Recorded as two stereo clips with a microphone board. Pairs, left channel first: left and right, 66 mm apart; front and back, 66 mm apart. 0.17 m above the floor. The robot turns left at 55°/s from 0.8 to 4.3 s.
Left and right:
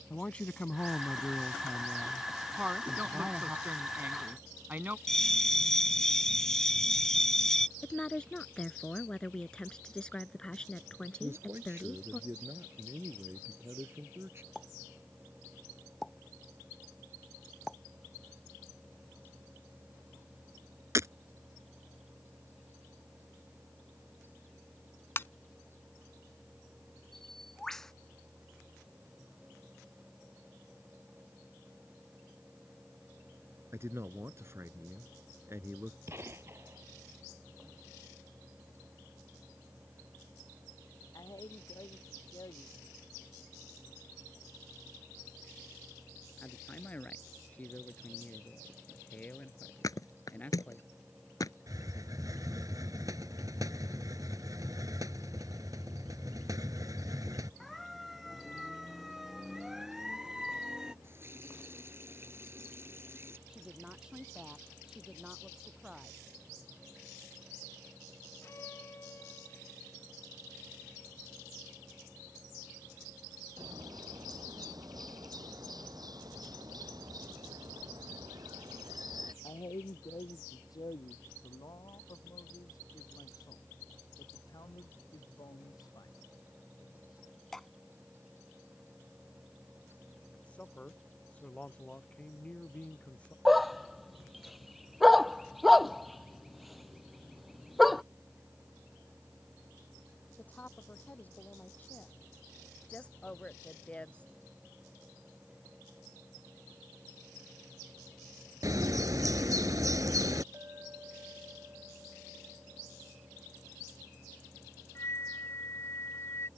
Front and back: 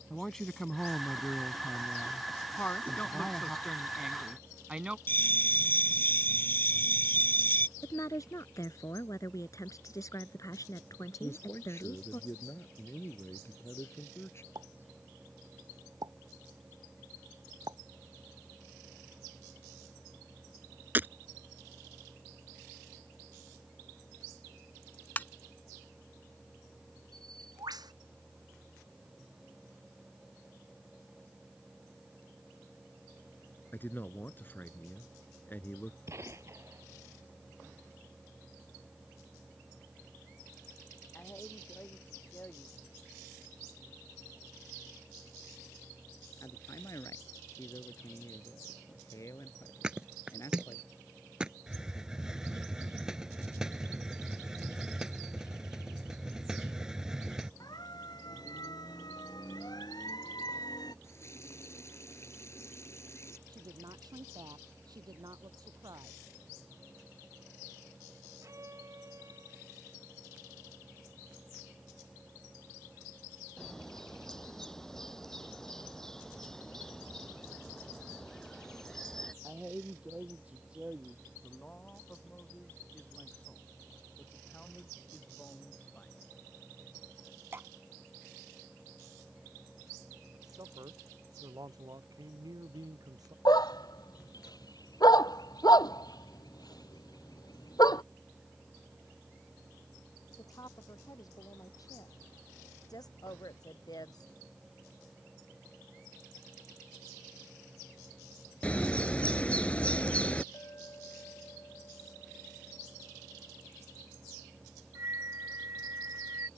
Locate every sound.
0.1 s a man speaking: 65° left; by 3.6 s 85° right
2.6 s a woman speaking: 25° right; by 5.0 s 120° right
5.1 s a bell: 15° left
7.8 s a woman speaking: 15° left
11.2 s a man speaking: 45° right
14.6 s a pop: straight behind
20.9 s breaking glass: 125° right
25.2 s a ringtone: 50° left
27.1 s a bird: 170° left
33.7 s a man speaking: 55° right
36.1 s a gunshot: 140° right
41.1 s a man speaking: 60° left
46.4 s a man speaking: 25° left
49.8 s a thud: 105° left
51.7 s a hiss: 100° right
57.6 s a siren: straight ahead; by 60.9 s 10° right
61.0 s a running tap: 45° right
63.5 s a woman speaking: 170° right
68.4 s a violin: 140° left
73.6 s a bird: 85° right
79.4 s a man speaking: 105° left
81.4 s a man speaking: 70° left
87.5 s dripping: 170° left
90.3 s a man speaking: 160° left
93.5 s a dog barking: 5° right
100.4 s a woman speaking: 25° left
102.9 s a woman speaking: 15° left
108.6 s a bird: 70° right
110.5 s a clink: 40° right
115.0 s a flute: 135° left